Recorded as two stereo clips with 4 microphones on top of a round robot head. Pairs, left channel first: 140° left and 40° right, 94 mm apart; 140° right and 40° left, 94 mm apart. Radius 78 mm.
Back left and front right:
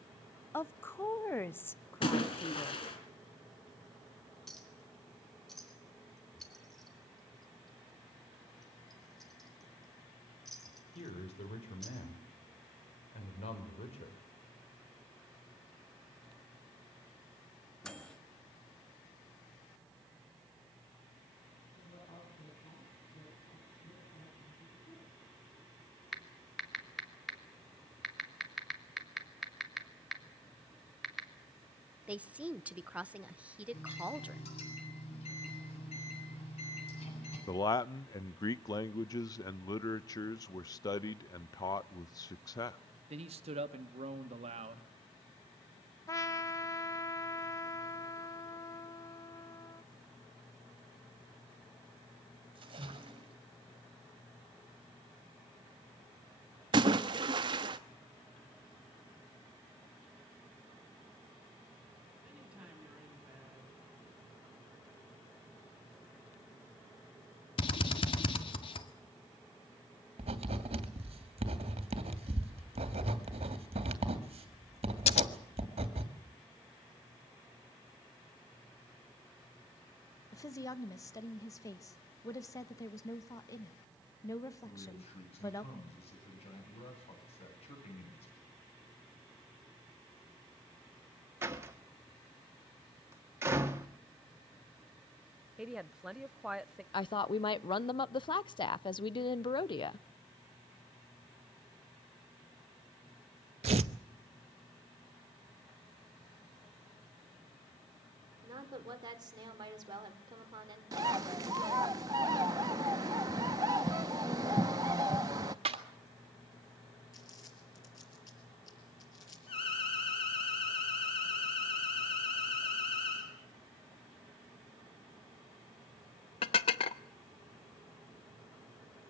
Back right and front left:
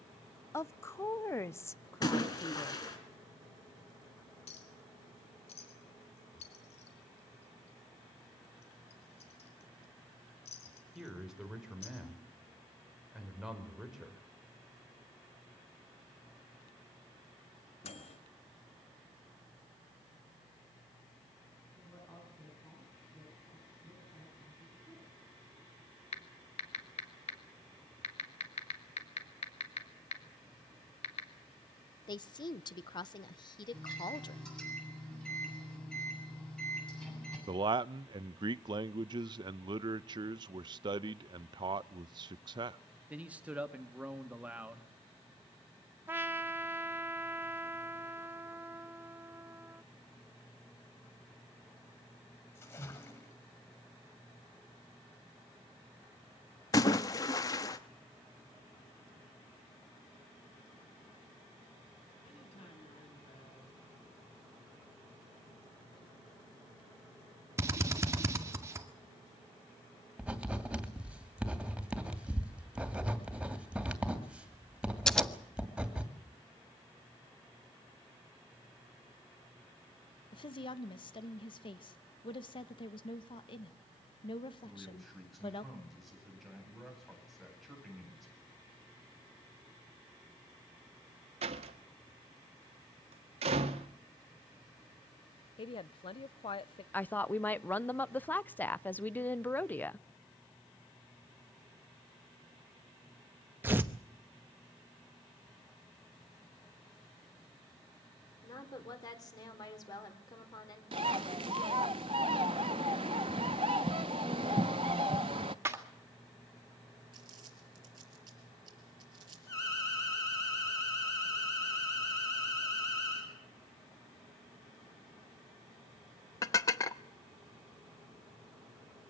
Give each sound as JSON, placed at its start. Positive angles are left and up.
{"t": 0.5, "sound": "a woman speaking", "azimuth_deg": -175, "distance_m": 0.6}
{"t": 2.0, "sound": "a splash", "azimuth_deg": 170, "distance_m": 3.5}
{"t": 4.5, "sound": "a clink", "azimuth_deg": -135, "distance_m": 3.5}
{"t": 10.9, "sound": "a man speaking", "azimuth_deg": 125, "distance_m": 4.5}
{"t": 17.8, "sound": "a microwave", "azimuth_deg": -140, "distance_m": 1.9}
{"t": 21.8, "sound": "a woman speaking", "azimuth_deg": 160, "distance_m": 10.0}
{"t": 26.1, "sound": "typing on a keyboard", "azimuth_deg": -130, "distance_m": 2.5}
{"t": 32.1, "sound": "a woman speaking", "azimuth_deg": -115, "distance_m": 0.9}
{"t": 33.7, "sound": "a microwave", "azimuth_deg": 140, "distance_m": 7.5}
{"t": 37.5, "sound": "a man speaking", "azimuth_deg": 85, "distance_m": 0.6}
{"t": 43.1, "sound": "a man speaking", "azimuth_deg": -35, "distance_m": 1.7}
{"t": 46.1, "sound": "a trumpet", "azimuth_deg": 100, "distance_m": 0.9}
{"t": 52.5, "sound": "a splash", "azimuth_deg": -75, "distance_m": 6.5}
{"t": 56.7, "sound": "a splash", "azimuth_deg": -85, "distance_m": 1.2}
{"t": 62.2, "sound": "a woman speaking", "azimuth_deg": -120, "distance_m": 8.5}
{"t": 67.6, "sound": "a drill", "azimuth_deg": 105, "distance_m": 1.9}
{"t": 70.2, "sound": "writing", "azimuth_deg": -35, "distance_m": 2.5}
{"t": 75.1, "sound": "scissors", "azimuth_deg": 140, "distance_m": 0.7}
{"t": 80.3, "sound": "a woman speaking", "azimuth_deg": -170, "distance_m": 1.4}
{"t": 84.6, "sound": "a man speaking", "azimuth_deg": 135, "distance_m": 10.0}
{"t": 91.4, "sound": "a door slam", "azimuth_deg": 25, "distance_m": 1.4}
{"t": 95.6, "sound": "a woman speaking", "azimuth_deg": -125, "distance_m": 0.6}
{"t": 96.9, "sound": "a woman speaking", "azimuth_deg": 155, "distance_m": 0.6}
{"t": 103.6, "sound": "tearing paper", "azimuth_deg": -30, "distance_m": 0.8}
{"t": 108.4, "sound": "a woman speaking", "azimuth_deg": -85, "distance_m": 4.0}
{"t": 110.9, "sound": "a bird", "azimuth_deg": 10, "distance_m": 0.6}
{"t": 115.7, "sound": "a clap", "azimuth_deg": -25, "distance_m": 2.0}
{"t": 117.1, "sound": "crumpling", "azimuth_deg": 85, "distance_m": 5.0}
{"t": 119.5, "sound": "an alarm", "azimuth_deg": 165, "distance_m": 8.0}
{"t": 126.4, "sound": "dishes clattering", "azimuth_deg": 165, "distance_m": 0.7}